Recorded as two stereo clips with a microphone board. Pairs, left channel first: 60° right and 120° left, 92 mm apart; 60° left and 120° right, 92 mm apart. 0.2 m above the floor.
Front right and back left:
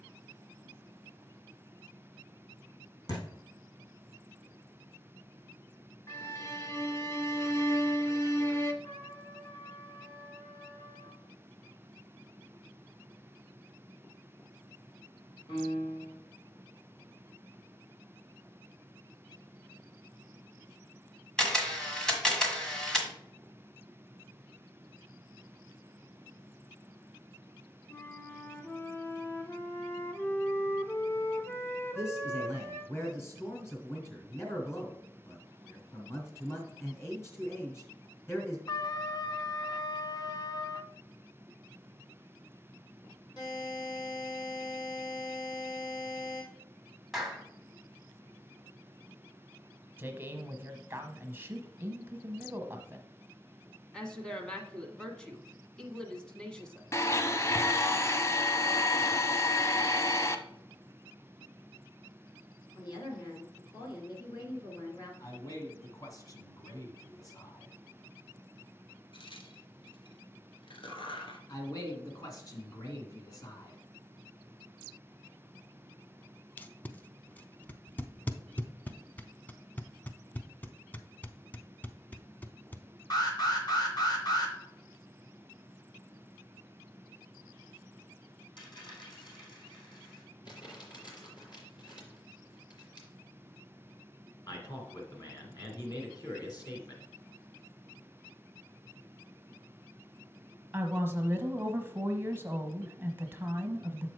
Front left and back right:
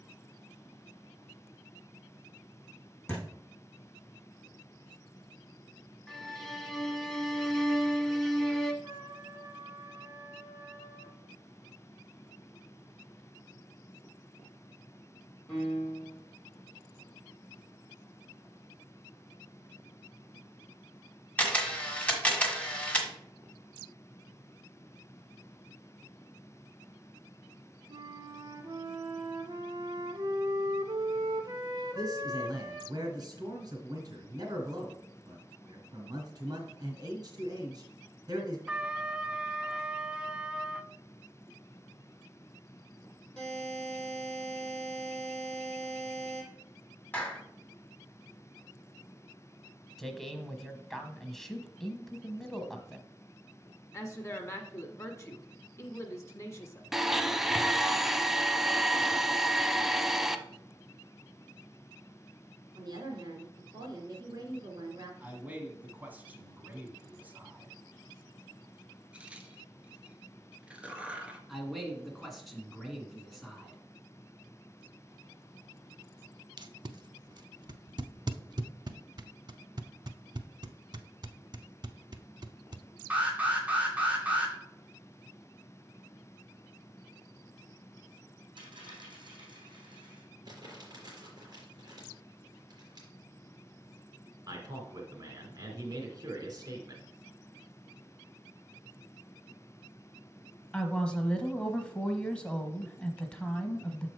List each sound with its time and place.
3.1 s a thud: 10° right, 4.5 m
6.1 s a violin: 25° right, 1.0 m
8.8 s a trumpet: 55° right, 4 m
15.5 s a piano: 25° right, 2.5 m
21.4 s a camera shutter: 10° left, 1.5 m
27.9 s a flute: 120° right, 0.7 m
31.9 s a man speaking: 115° right, 2.5 m
38.7 s a trumpet: 45° right, 0.5 m
43.4 s a buzzer: 20° right, 4 m
47.1 s a clap: 35° left, 1.3 m
50.0 s a man speaking: 140° left, 1.0 m
53.9 s a woman speaking: 20° left, 1.3 m
56.9 s a blender: 40° right, 0.6 m
62.8 s a woman speaking: 90° right, 2 m
65.2 s a man speaking: 60° right, 1.4 m
69.1 s a crack: 45° right, 1.0 m
71.5 s a man speaking: 30° right, 2 m
76.6 s tape being pulled: 125° right, 0.5 m
83.1 s an alarm: 50° right, 2.5 m
88.6 s a dropped coin: 90° right, 3.5 m
90.5 s crumpling: 85° right, 3.5 m
94.5 s a man speaking: 90° right, 2.5 m
100.7 s a woman speaking: 120° left, 1.0 m